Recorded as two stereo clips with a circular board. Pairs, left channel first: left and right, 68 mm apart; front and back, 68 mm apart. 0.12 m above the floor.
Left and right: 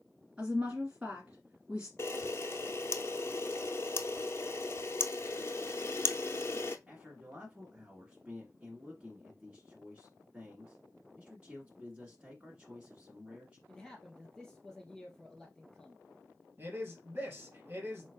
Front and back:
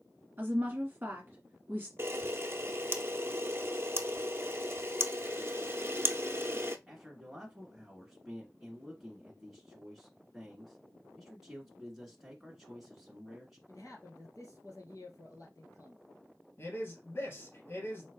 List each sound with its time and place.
0.4 s a woman speaking: 150° right, 1.5 m
2.0 s a camera shutter: 135° left, 0.6 m
6.9 s a man speaking: 100° right, 1.3 m
13.7 s a man speaking: 10° left, 3 m
16.6 s a man speaking: 35° right, 2.5 m